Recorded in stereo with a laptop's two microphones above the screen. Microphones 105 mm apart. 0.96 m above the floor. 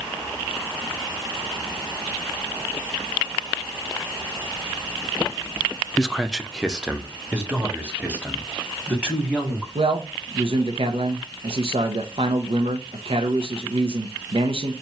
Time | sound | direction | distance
6.0 | a man speaking | 5° left (ahead or behind) | 0.5 m
9.8 | a man speaking | 65° right (ahead or behind) | 0.7 m